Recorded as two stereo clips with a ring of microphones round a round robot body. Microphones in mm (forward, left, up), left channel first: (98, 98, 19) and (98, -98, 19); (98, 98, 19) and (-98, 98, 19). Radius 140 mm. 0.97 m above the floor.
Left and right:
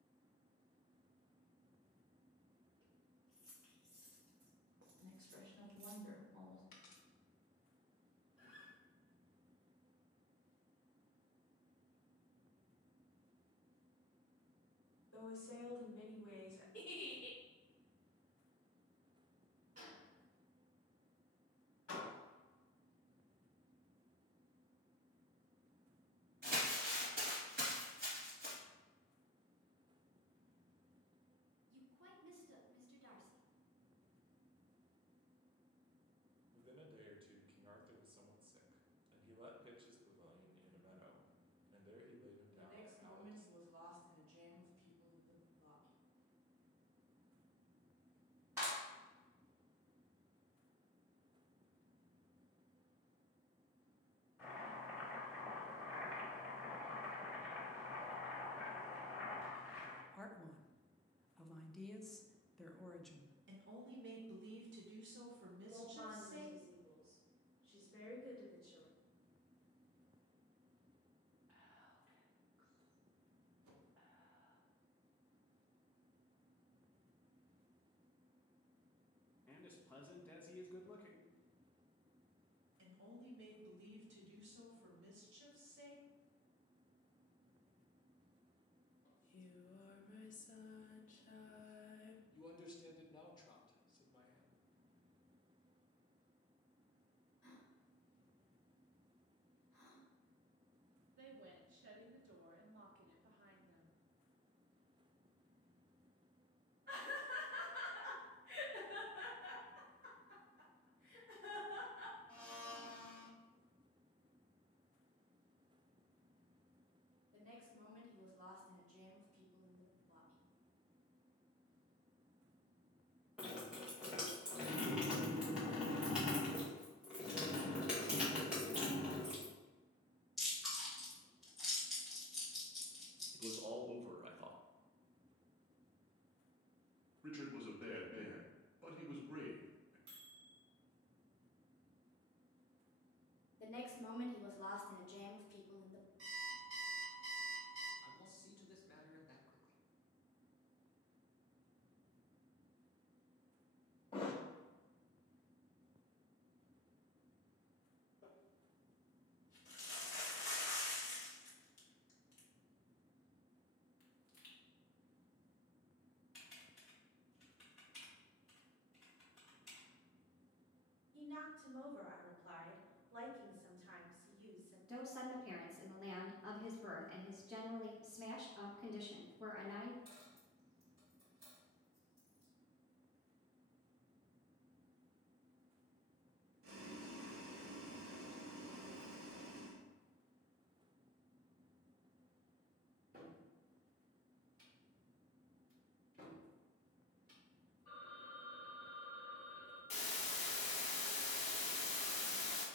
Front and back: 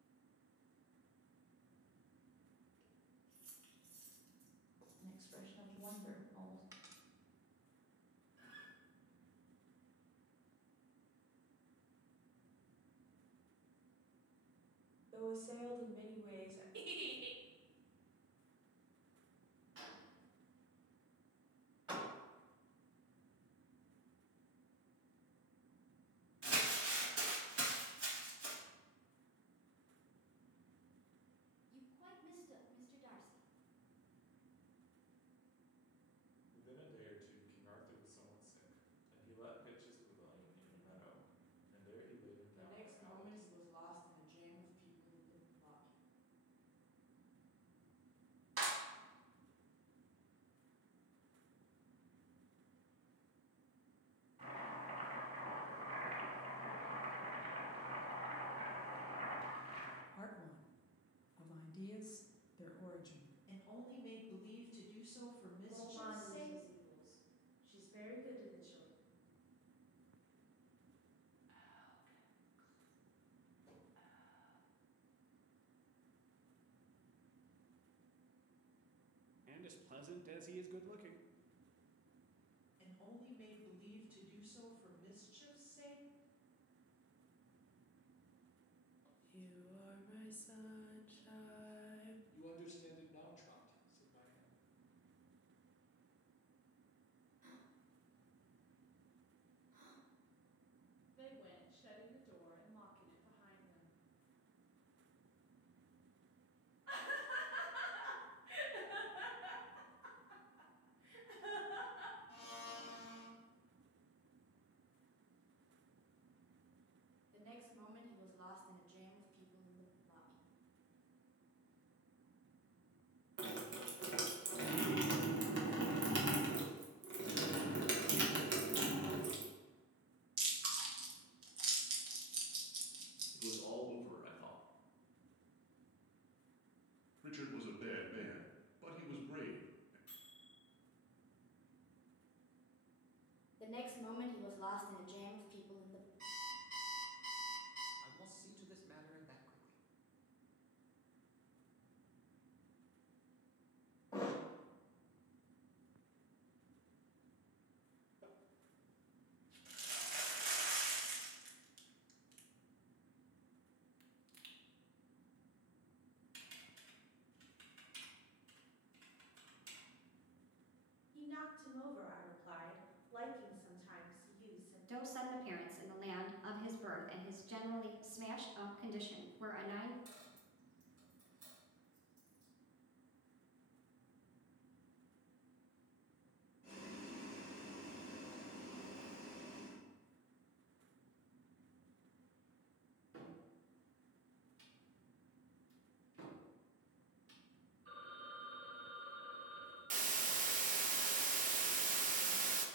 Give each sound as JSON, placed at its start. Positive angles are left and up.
{"t": 2.8, "sound": "keys jangling", "azimuth_deg": 175, "distance_m": 1.4}
{"t": 5.0, "sound": "a woman speaking", "azimuth_deg": -140, "distance_m": 2.0}
{"t": 6.7, "sound": "a dropped coin", "azimuth_deg": 110, "distance_m": 0.8}
{"t": 8.4, "sound": "a guitar", "azimuth_deg": 180, "distance_m": 1.1}
{"t": 15.1, "sound": "a woman speaking", "azimuth_deg": 135, "distance_m": 1.6}
{"t": 16.7, "sound": "a giggle", "azimuth_deg": 150, "distance_m": 1.1}
{"t": 19.8, "sound": "a gunshot", "azimuth_deg": -150, "distance_m": 1.2}
{"t": 21.9, "sound": "a door slam", "azimuth_deg": 110, "distance_m": 1.2}
{"t": 26.4, "sound": "crumpling", "azimuth_deg": -145, "distance_m": 2.0}
{"t": 31.7, "sound": "a woman speaking", "azimuth_deg": -115, "distance_m": 0.9}
{"t": 36.5, "sound": "a man speaking", "azimuth_deg": -55, "distance_m": 0.9}
{"t": 42.5, "sound": "a woman speaking", "azimuth_deg": -105, "distance_m": 1.7}
{"t": 48.6, "sound": "a clap", "azimuth_deg": -170, "distance_m": 2.0}
{"t": 54.4, "sound": "chopping", "azimuth_deg": 125, "distance_m": 1.8}
{"t": 60.1, "sound": "a man speaking", "azimuth_deg": 5, "distance_m": 0.6}
{"t": 63.5, "sound": "a woman speaking", "azimuth_deg": -75, "distance_m": 0.8}
{"t": 65.6, "sound": "a woman speaking", "azimuth_deg": -145, "distance_m": 1.4}
{"t": 71.5, "sound": "whispering", "azimuth_deg": -170, "distance_m": 0.7}
{"t": 73.6, "sound": "a whoosh", "azimuth_deg": -100, "distance_m": 0.8}
{"t": 79.5, "sound": "a man speaking", "azimuth_deg": 170, "distance_m": 0.5}
{"t": 82.8, "sound": "a woman speaking", "azimuth_deg": -95, "distance_m": 1.4}
{"t": 89.0, "sound": "singing", "azimuth_deg": 80, "distance_m": 0.7}
{"t": 92.3, "sound": "a man speaking", "azimuth_deg": 30, "distance_m": 1.0}
{"t": 97.4, "sound": "a gasp", "azimuth_deg": 130, "distance_m": 1.5}
{"t": 101.2, "sound": "a woman speaking", "azimuth_deg": -90, "distance_m": 0.6}
{"t": 106.9, "sound": "laughter", "azimuth_deg": -150, "distance_m": 1.9}
{"t": 112.3, "sound": "a blender", "azimuth_deg": 15, "distance_m": 0.9}
{"t": 117.3, "sound": "a woman speaking", "azimuth_deg": -155, "distance_m": 1.2}
{"t": 123.4, "sound": "dripping", "azimuth_deg": -175, "distance_m": 0.9}
{"t": 130.4, "sound": "chewing", "azimuth_deg": 180, "distance_m": 1.0}
{"t": 133.3, "sound": "a man speaking", "azimuth_deg": -40, "distance_m": 0.8}
{"t": 137.2, "sound": "a man speaking", "azimuth_deg": -165, "distance_m": 1.0}
{"t": 140.1, "sound": "a microwave", "azimuth_deg": -85, "distance_m": 1.4}
{"t": 143.6, "sound": "a woman speaking", "azimuth_deg": 60, "distance_m": 0.9}
{"t": 146.2, "sound": "an alarm clock", "azimuth_deg": -115, "distance_m": 2.0}
{"t": 148.0, "sound": "a man speaking", "azimuth_deg": 105, "distance_m": 1.2}
{"t": 154.1, "sound": "a thud", "azimuth_deg": 55, "distance_m": 0.8}
{"t": 158.2, "sound": "crumpling", "azimuth_deg": 145, "distance_m": 1.1}
{"t": 164.0, "sound": "a pop", "azimuth_deg": 140, "distance_m": 1.0}
{"t": 166.3, "sound": "typing on a keyboard", "azimuth_deg": 180, "distance_m": 1.5}
{"t": 171.1, "sound": "a woman speaking", "azimuth_deg": -115, "distance_m": 1.5}
{"t": 174.9, "sound": "a woman speaking", "azimuth_deg": -175, "distance_m": 1.1}
{"t": 180.1, "sound": "a dropped coin", "azimuth_deg": -150, "distance_m": 1.7}
{"t": 186.6, "sound": "boiling", "azimuth_deg": -85, "distance_m": 1.0}
{"t": 193.1, "sound": "a cupboard door", "azimuth_deg": -150, "distance_m": 1.0}
{"t": 197.8, "sound": "a phone ringing", "azimuth_deg": 170, "distance_m": 1.3}
{"t": 199.9, "sound": "a hiss", "azimuth_deg": 140, "distance_m": 0.6}